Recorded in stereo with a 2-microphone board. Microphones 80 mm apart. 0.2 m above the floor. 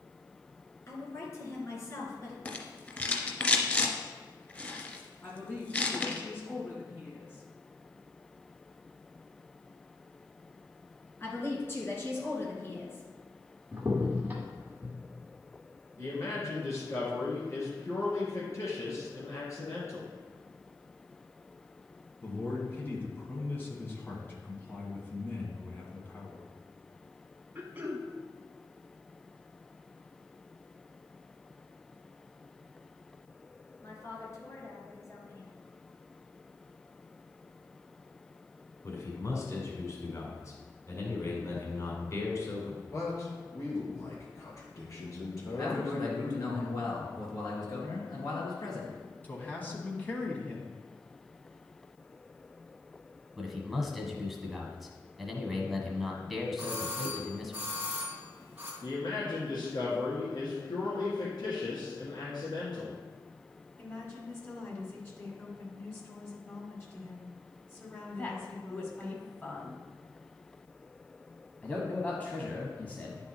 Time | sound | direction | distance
0.9 | a woman speaking | 35° left (ahead or behind) | 2.5 m
2.5 | a rattle | 20° left (ahead or behind) | 1.0 m
5.2 | a woman speaking | 25° left (ahead or behind) | 3 m
11.2 | a woman speaking | 30° left (ahead or behind) | 2.5 m
13.7 | a crack | 25° right (ahead or behind) | 1.7 m
16.0 | a man speaking | 40° left (ahead or behind) | 3 m
22.2 | a man speaking | 25° left (ahead or behind) | 1.7 m
27.6 | throat clearing | 25° right (ahead or behind) | 1.0 m
33.8 | a woman speaking | 40° left (ahead or behind) | 2.5 m
38.8 | a man speaking | 40° left (ahead or behind) | 1.6 m
42.9 | a man speaking | 50° left (ahead or behind) | 3 m
45.6 | a man speaking | 55° left (ahead or behind) | 2.5 m
49.2 | a man speaking | 25° left (ahead or behind) | 1.2 m
53.4 | a man speaking | centre (ahead or behind) | 1.3 m
56.6 | a doorbell | 15° right (ahead or behind) | 2.5 m
58.8 | a man speaking | 65° left (ahead or behind) | 2 m
63.8 | a woman speaking | 30° left (ahead or behind) | 1.6 m
68.1 | a woman speaking | 25° left (ahead or behind) | 1.4 m
71.6 | a man speaking | 20° left (ahead or behind) | 1.2 m